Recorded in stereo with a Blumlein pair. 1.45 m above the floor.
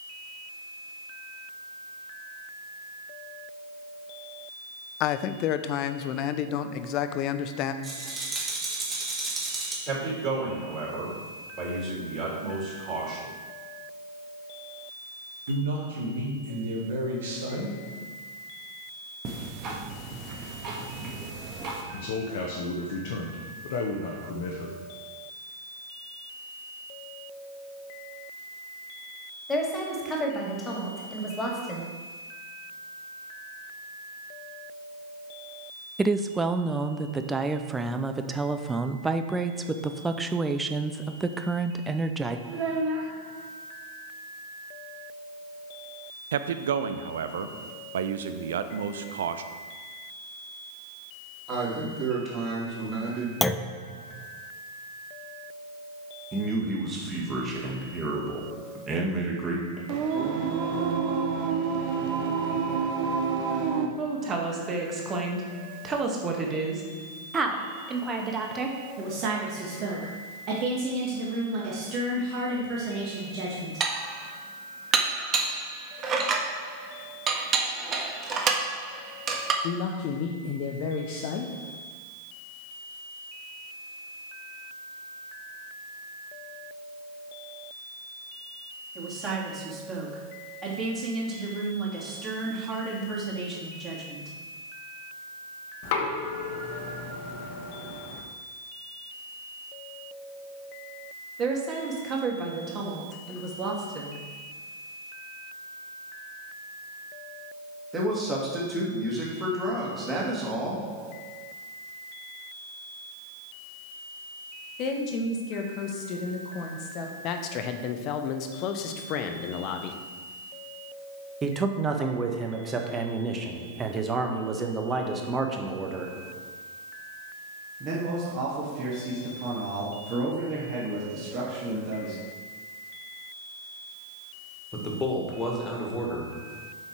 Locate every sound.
5.0 s a man speaking: 40° left, 0.6 m
7.8 s a rattle: 20° right, 2 m
9.9 s a man speaking: 35° right, 4 m
15.5 s a man speaking: 65° right, 1.9 m
19.2 s ticking: 35° right, 1.8 m
21.9 s a man speaking: 55° left, 1.0 m
29.5 s a woman speaking: 10° left, 2 m
36.0 s a woman speaking: 10° right, 0.6 m
42.5 s a child speaking: 40° right, 1.9 m
46.3 s a man speaking: 65° right, 0.6 m
51.5 s a man speaking: 30° right, 3.5 m
53.4 s a clunk: 10° left, 0.5 m
56.3 s a man speaking: 20° right, 2 m
59.9 s singing: 40° right, 1.0 m
64.0 s a woman speaking: 25° right, 1.7 m
67.3 s a woman speaking: 20° right, 1.5 m
69.0 s a woman speaking: 40° right, 1.8 m
73.8 s dishes clattering: 25° right, 1.4 m
79.6 s a man speaking: 45° left, 0.7 m
89.0 s a woman speaking: 25° right, 3 m
95.8 s knocking: 50° left, 1.3 m
101.4 s a woman speaking: 25° right, 2 m
107.9 s a man speaking: 15° right, 2.5 m
114.8 s a woman speaking: 40° left, 1.3 m
117.2 s a man speaking: 40° left, 0.9 m
121.4 s a man speaking: 20° right, 1.3 m
127.8 s a man speaking: 35° right, 2 m
134.7 s a man speaking: 15° left, 2.0 m